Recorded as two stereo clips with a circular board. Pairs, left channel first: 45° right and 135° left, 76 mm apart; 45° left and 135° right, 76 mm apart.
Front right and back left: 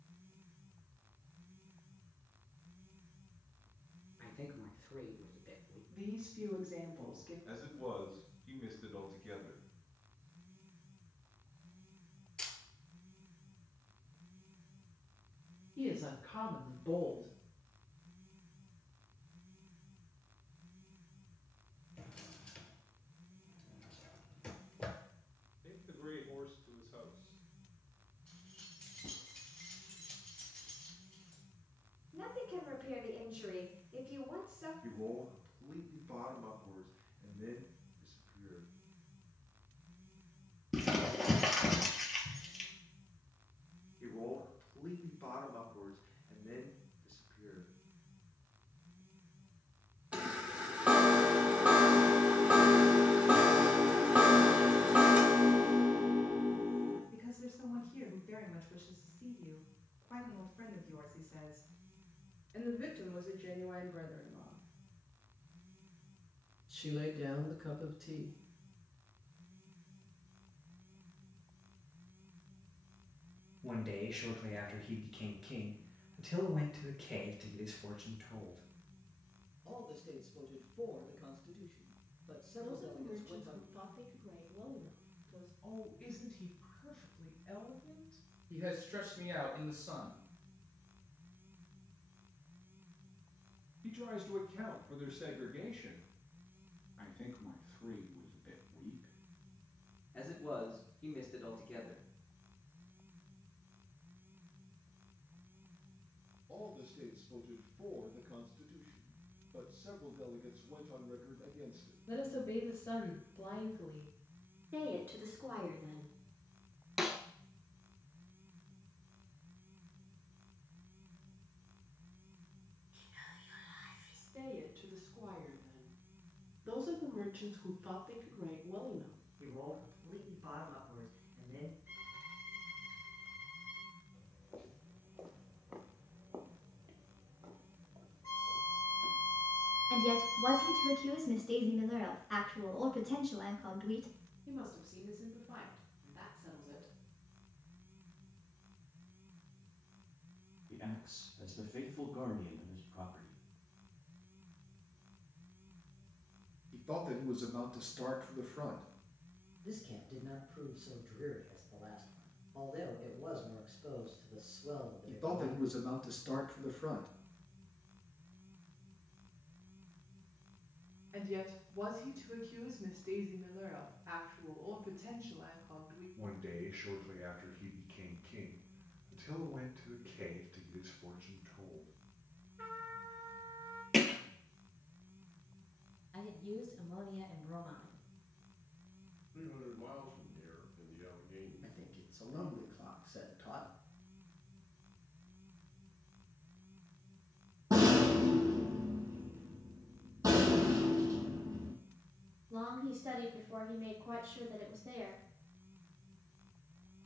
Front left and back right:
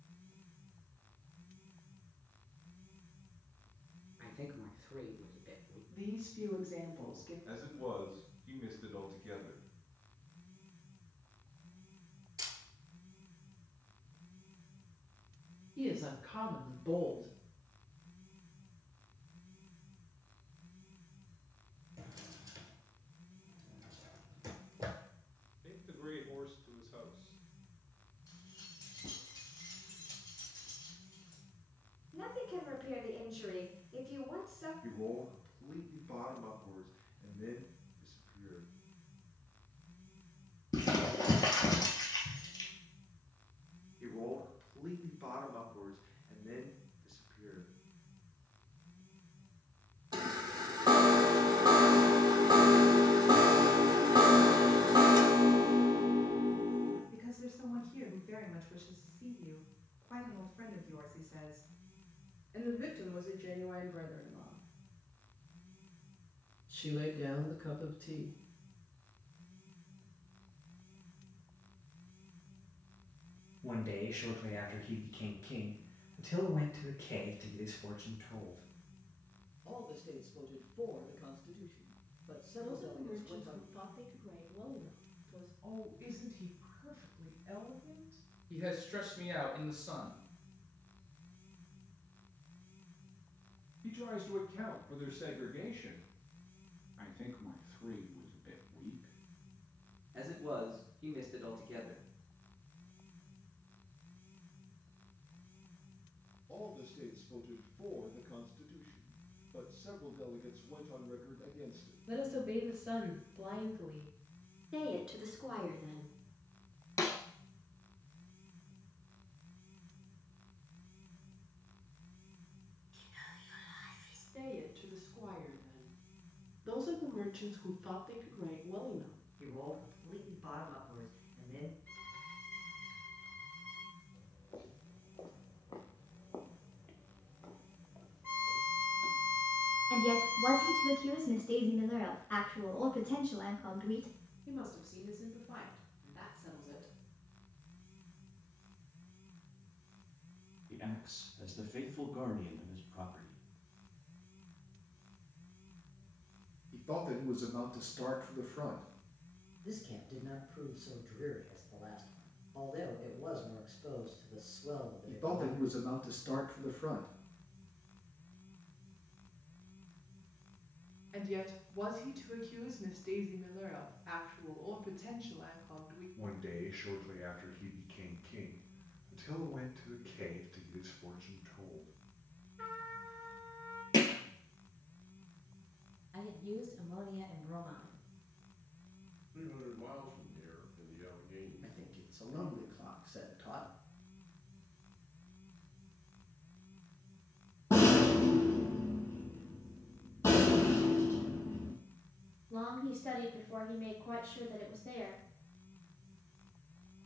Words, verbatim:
I think my three was a bit weak. These few examples give As it was, he missed it altogether. He is uncommonly bold. Take the gray horse to his house. Nothing can repair the injury. If you once suffer, He rolled completely bottom upwards and then disappeared. He rolled completely bottom upwards and then disappeared. Because there's someone here who very much wishes to see you. Quite an old friend of yours, he says. And the victim was a genuine brother-in-law. She laid down the cup of tea. One day, shortly after he became king, Attila went to the cave to get his fortune told. All the states voted for the Constitution, but several Wasn't delegates went on... Gothic great? Well, no. Twas... Oh, isn't he perfectly elegant? He has stretched me out in the sun. He tries to account for their segregation. I think my three was a bit weak. As it was, he missed it altogether. All the states voted for the Constitution, but several delegates went on record against it. Let us obey the sun blindly. Say it to the squire, then. Say it to the squire, then. Those are the merchants who thought they could write well enough. He rolled completely bottom upwards, and then... And yet, was he to accuse Miss Daisy Miller of actual or potential inconduite? He must have seen Miss Imperfect, and that settles it. He acts as the faithful guardian of his property. He thought that he was about to start from the front. This camp did not prove so dreary as the last one, although it was more exposed to the swell of the He thought that he was about to start from the front. And yet, was he to accuse Miss Daisy Miller of actual or potential inconduite? One day, shortly after he became king, Attila went to the cave to get his fortune told. I had used ammonia and bromine. three hundred miles from here, in the Alleghenies. I think it's a lovely clock, said Tot. Long he studied before he made quite sure that it was there.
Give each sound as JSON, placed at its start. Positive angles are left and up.
{"t": 4.2, "sound": "a man speaking", "azimuth_deg": -80, "distance_m": 1.3}
{"t": 5.9, "sound": "a woman speaking", "azimuth_deg": 80, "distance_m": 1.7}
{"t": 7.5, "sound": "a man speaking", "azimuth_deg": -135, "distance_m": 1.5}
{"t": 12.4, "sound": "a camera shutter", "azimuth_deg": -120, "distance_m": 0.5}
{"t": 15.8, "sound": "a woman speaking", "azimuth_deg": -65, "distance_m": 1.4}
{"t": 22.0, "sound": "a drawer", "azimuth_deg": -115, "distance_m": 0.7}
{"t": 25.6, "sound": "a man speaking", "azimuth_deg": -50, "distance_m": 1.4}
{"t": 28.3, "sound": "keys jangling", "azimuth_deg": 25, "distance_m": 1.4}
{"t": 32.1, "sound": "a woman speaking", "azimuth_deg": 140, "distance_m": 1.4}
{"t": 34.8, "sound": "a man speaking", "azimuth_deg": 100, "distance_m": 1.2}
{"t": 40.7, "sound": "crumpling", "azimuth_deg": 45, "distance_m": 0.8}
{"t": 44.0, "sound": "a man speaking", "azimuth_deg": -60, "distance_m": 1.4}
{"t": 50.1, "sound": "a chime", "azimuth_deg": -155, "distance_m": 0.6}
{"t": 57.1, "sound": "a woman speaking", "azimuth_deg": -20, "distance_m": 2.0}
{"t": 62.5, "sound": "a woman speaking", "azimuth_deg": 10, "distance_m": 1.4}
{"t": 66.7, "sound": "a woman speaking", "azimuth_deg": 55, "distance_m": 1.2}
{"t": 73.6, "sound": "a man speaking", "azimuth_deg": 55, "distance_m": 1.5}
{"t": 79.7, "sound": "a man speaking", "azimuth_deg": 15, "distance_m": 1.1}
{"t": 82.6, "sound": "a woman speaking", "azimuth_deg": 160, "distance_m": 2.0}
{"t": 85.6, "sound": "a woman speaking", "azimuth_deg": -110, "distance_m": 1.3}
{"t": 88.5, "sound": "a man speaking", "azimuth_deg": 150, "distance_m": 1.5}
{"t": 93.8, "sound": "a man speaking", "azimuth_deg": 70, "distance_m": 1.3}
{"t": 97.0, "sound": "a man speaking", "azimuth_deg": -5, "distance_m": 1.2}
{"t": 100.1, "sound": "a man speaking", "azimuth_deg": -60, "distance_m": 1.2}
{"t": 106.5, "sound": "a man speaking", "azimuth_deg": 90, "distance_m": 1.3}
{"t": 112.1, "sound": "a woman speaking", "azimuth_deg": -60, "distance_m": 1.9}
{"t": 114.7, "sound": "a woman speaking", "azimuth_deg": 155, "distance_m": 1.2}
{"t": 117.0, "sound": "a snare drum", "azimuth_deg": 50, "distance_m": 0.5}
{"t": 122.9, "sound": "whispering", "azimuth_deg": 120, "distance_m": 1.2}
{"t": 124.3, "sound": "a woman speaking", "azimuth_deg": 150, "distance_m": 1.5}
{"t": 126.7, "sound": "a woman speaking", "azimuth_deg": 160, "distance_m": 1.2}
{"t": 129.4, "sound": "a man speaking", "azimuth_deg": 150, "distance_m": 2.5}
{"t": 131.9, "sound": "a violin", "azimuth_deg": 95, "distance_m": 0.9}
{"t": 134.1, "sound": "footsteps", "azimuth_deg": 20, "distance_m": 1.2}
{"t": 138.2, "sound": "a violin", "azimuth_deg": -70, "distance_m": 2.0}
{"t": 139.9, "sound": "a woman speaking", "azimuth_deg": 40, "distance_m": 1.2}
{"t": 144.5, "sound": "a woman speaking", "azimuth_deg": 120, "distance_m": 1.8}
{"t": 150.7, "sound": "a man speaking", "azimuth_deg": -35, "distance_m": 2.0}
{"t": 156.7, "sound": "a man speaking", "azimuth_deg": 65, "distance_m": 1.3}
{"t": 159.6, "sound": "a man speaking", "azimuth_deg": 150, "distance_m": 1.7}
{"t": 165.1, "sound": "a man speaking", "azimuth_deg": 30, "distance_m": 1.1}
{"t": 171.1, "sound": "a woman speaking", "azimuth_deg": 140, "distance_m": 1.5}
{"t": 176.2, "sound": "a man speaking", "azimuth_deg": 130, "distance_m": 1.3}
{"t": 182.6, "sound": "a trumpet", "azimuth_deg": 140, "distance_m": 1.8}
{"t": 183.9, "sound": "hammering", "azimuth_deg": 45, "distance_m": 0.7}
{"t": 186.1, "sound": "a woman speaking", "azimuth_deg": -105, "distance_m": 1.4}
{"t": 189.3, "sound": "a man speaking", "azimuth_deg": -70, "distance_m": 2.0}
{"t": 191.6, "sound": "a man speaking", "azimuth_deg": -80, "distance_m": 1.6}
{"t": 197.7, "sound": "a rattle", "azimuth_deg": 95, "distance_m": 0.8}
{"t": 202.5, "sound": "a woman speaking", "azimuth_deg": 105, "distance_m": 1.8}